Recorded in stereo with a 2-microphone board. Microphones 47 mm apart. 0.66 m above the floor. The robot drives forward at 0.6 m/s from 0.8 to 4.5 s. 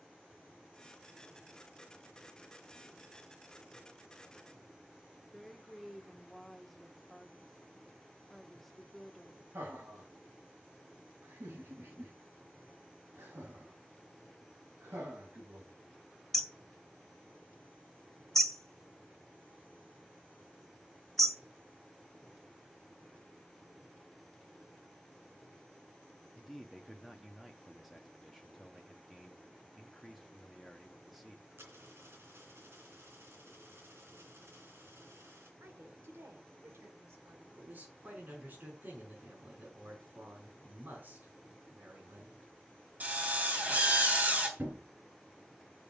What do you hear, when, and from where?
5.3 s a woman speaking: 5° left (ahead or behind), 1.2 m
9.5 s laughter: 80° right, 4 m
16.3 s hammering: 5° left (ahead or behind), 1.5 m
26.4 s a man speaking: centre (ahead or behind), 0.8 m
31.6 s a dropped coin: 60° right (ahead or behind), 3 m
35.6 s a woman speaking: 70° right (ahead or behind), 2 m
37.6 s a man speaking: 50° right (ahead or behind), 5 m
43.0 s a drill: 40° right (ahead or behind), 3 m
44.6 s a thud: 50° right (ahead or behind), 4 m